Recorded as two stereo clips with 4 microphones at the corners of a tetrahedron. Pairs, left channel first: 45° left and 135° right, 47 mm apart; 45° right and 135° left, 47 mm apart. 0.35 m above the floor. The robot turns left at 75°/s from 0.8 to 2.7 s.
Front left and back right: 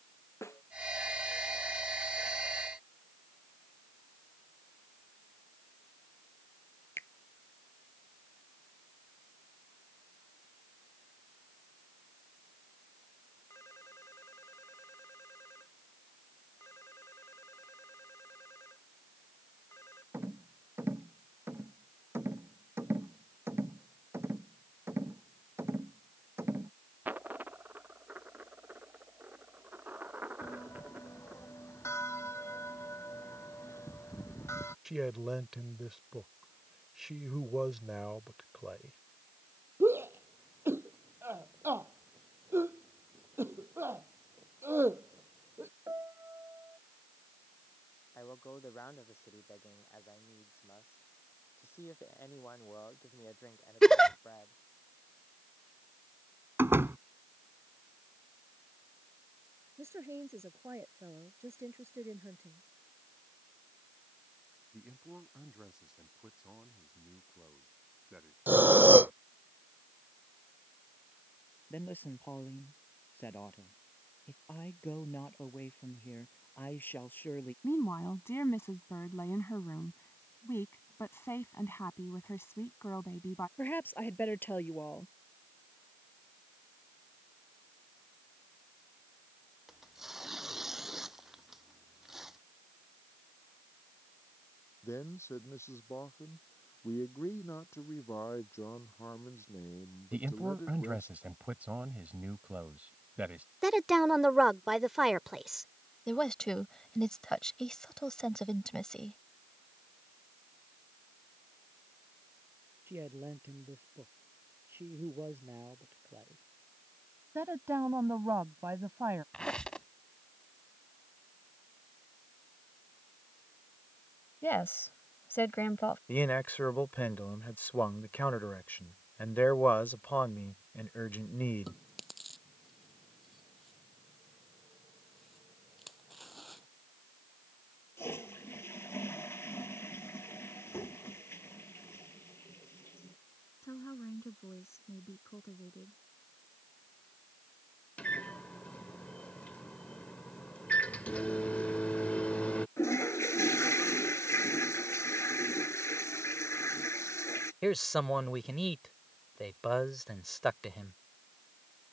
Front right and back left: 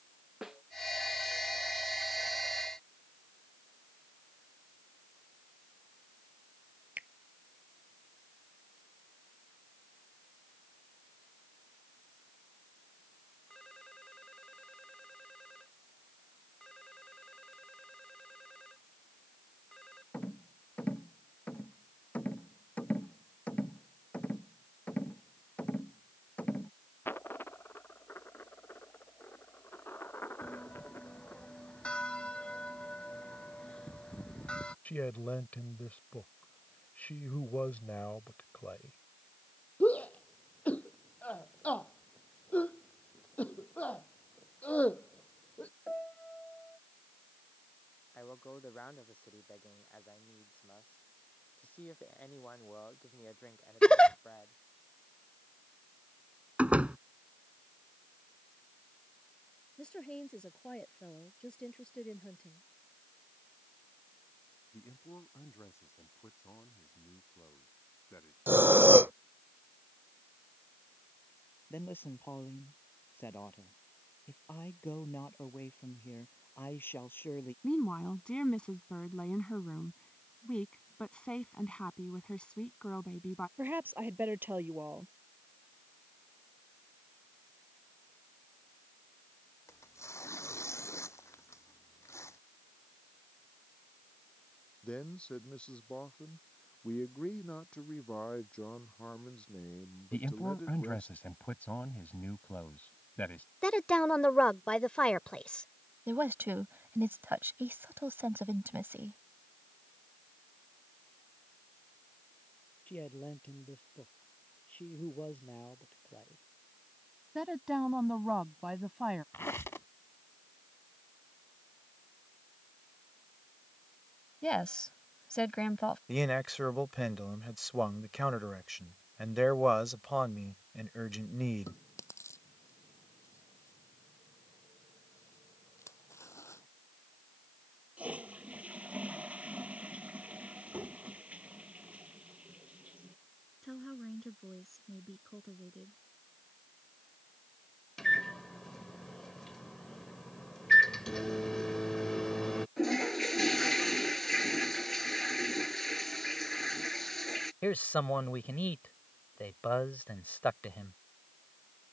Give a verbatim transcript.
She had lent him this book, she who was now but clay. I will go the round of the city begging, as I needs must, to see if anyone will give me a drink and a bit of bread. Mister Haynes is a quiet fellow, just interested in hunting. The Emperor undresses and puts on his new clothes. That is... Then listen, Pauline, said Otto. If I go not away from here, I shall surely... Meanwhile, dear Missus Bird lay in her room, weak, but safe and happy with her sweet girl baby by... Perhaps I had better tell you all. Then, said Missus Boffin, we agree not to revive John Harmon's name. The Emperor undresses and puts on his new clothes. That is... Set it down on the rug by the fireplace. There was, too, in its touch, a subtle sense of intimacy. She had lent him this book, she who was now but clay. Set it down on the rug by the fire. Yes, said Graham thoughtfully. The inexorable pendulum had swung the counter direction, and there was upon me an urgent need. Tell how range of voice may be cultivated. Here's someone we can eat. They buzzed and stuck to him.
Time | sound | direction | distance
0.4 | a snare drum | 60° left | ?
7.0 | a finger snap | 80° left | ?
13.5 | a ringtone | 30° left | ?
20.1 | a rattle | 100° right | ?
27.1 | a dropped coin | 85° right | ?
30.4 | a bell | 25° left | ?
34.9 | a man speaking | 55° right | ?
39.8 | a shout | 100° right | ?
45.9 | a piano | 115° right | ?
48.1 | a man speaking | 15° left | ?
53.8 | a giggle | 15° right | ?
56.6 | a door slam | 160° right | ?
59.8 | a woman speaking | 110° right | ?
64.7 | a man speaking | 55° right | ?
68.5 | breathing | straight behind | ?
71.7 | a man speaking | straight ahead | ?
77.6 | a woman speaking | 25° left | ?
83.6 | a woman speaking | 95° left | ?
89.7 | tearing paper | 50° right | ?
94.8 | a man speaking | 25° left | ?
100.1 | a man speaking | 85° right | ?
103.6 | a woman speaking | 55° right | ?
106.1 | a woman speaking | 120° left | ?
112.9 | a man speaking | 100° right | ?
117.3 | a woman speaking | 145° right | ?
119.3 | a squeak | 25° right | ?
124.4 | a woman speaking | 25° left | ?
126.1 | a man speaking | 55° left | ?
131.7 | chewing | 45° right | ?
138.0 | a toilet flushing | 75° left | ?
143.6 | a woman speaking | 45° left | ?
148.0 | a microwave | 30° left | ?
152.8 | a toilet flushing | 40° left | ?
157.6 | a man speaking | 35° right | ?